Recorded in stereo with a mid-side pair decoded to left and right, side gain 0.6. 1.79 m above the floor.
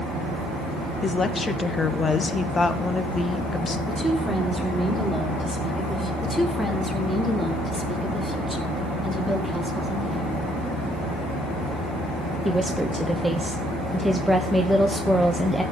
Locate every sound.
1.0 s a woman speaking: 20° left, 2.0 m
3.9 s a woman speaking: 5° right, 4 m
6.2 s a woman speaking: 5° left, 4 m
12.4 s a woman speaking: 5° right, 1.0 m